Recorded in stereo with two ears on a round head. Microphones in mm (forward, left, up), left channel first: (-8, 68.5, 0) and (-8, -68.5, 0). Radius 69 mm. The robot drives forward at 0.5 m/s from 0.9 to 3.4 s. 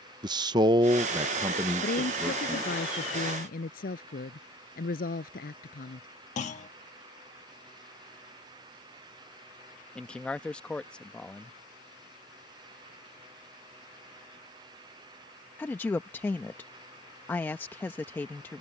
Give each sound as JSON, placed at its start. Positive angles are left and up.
{"t": 0.2, "sound": "a man speaking", "side_deg": -30}
{"t": 1.8, "sound": "a woman speaking", "side_deg": 65}
{"t": 6.4, "sound": "a clunk", "side_deg": 50}
{"t": 9.9, "sound": "a man speaking", "side_deg": 5}
{"t": 15.6, "sound": "a woman speaking", "side_deg": 10}